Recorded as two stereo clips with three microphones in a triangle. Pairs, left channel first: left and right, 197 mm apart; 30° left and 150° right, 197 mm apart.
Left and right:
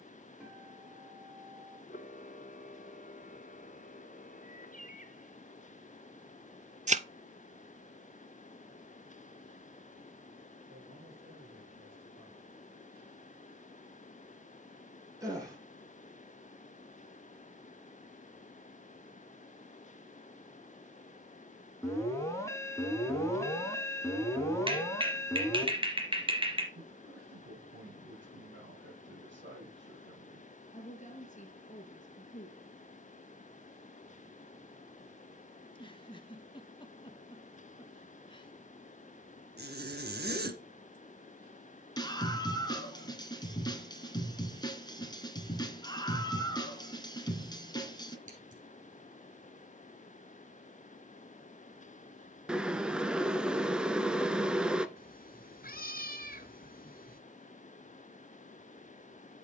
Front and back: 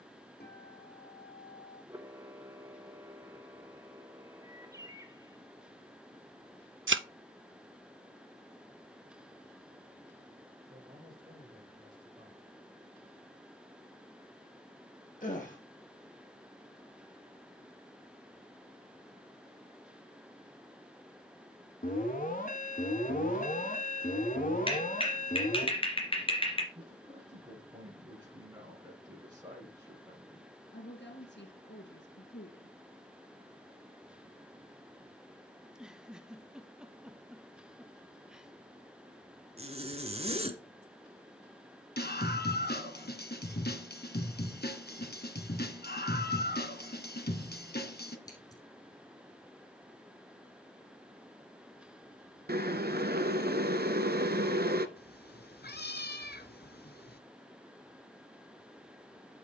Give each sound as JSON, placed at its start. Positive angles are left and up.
{"t": 0.4, "sound": "a guitar", "azimuth_deg": -10, "distance_m": 4.0}
{"t": 1.9, "sound": "a camera shutter", "azimuth_deg": 140, "distance_m": 0.6}
{"t": 4.4, "sound": "a bird", "azimuth_deg": 140, "distance_m": 1.3}
{"t": 6.9, "sound": "a thud", "azimuth_deg": -145, "distance_m": 0.5}
{"t": 10.7, "sound": "a man speaking", "azimuth_deg": -85, "distance_m": 7.0}
{"t": 15.2, "sound": "a gasp", "azimuth_deg": -20, "distance_m": 3.5}
{"t": 21.8, "sound": "an alarm", "azimuth_deg": 20, "distance_m": 1.6}
{"t": 24.7, "sound": "a clap", "azimuth_deg": -30, "distance_m": 3.0}
{"t": 26.8, "sound": "a man speaking", "azimuth_deg": -80, "distance_m": 6.0}
{"t": 30.7, "sound": "a woman speaking", "azimuth_deg": 45, "distance_m": 3.0}
{"t": 35.6, "sound": "a giggle", "azimuth_deg": 130, "distance_m": 0.8}
{"t": 39.6, "sound": "a zipper", "azimuth_deg": -100, "distance_m": 1.3}
{"t": 42.0, "sound": "a scream", "azimuth_deg": 25, "distance_m": 2.5}
{"t": 48.3, "sound": "scissors", "azimuth_deg": -40, "distance_m": 4.5}
{"t": 52.5, "sound": "boiling", "azimuth_deg": -175, "distance_m": 0.8}
{"t": 55.0, "sound": "a cat meowing", "azimuth_deg": 55, "distance_m": 1.0}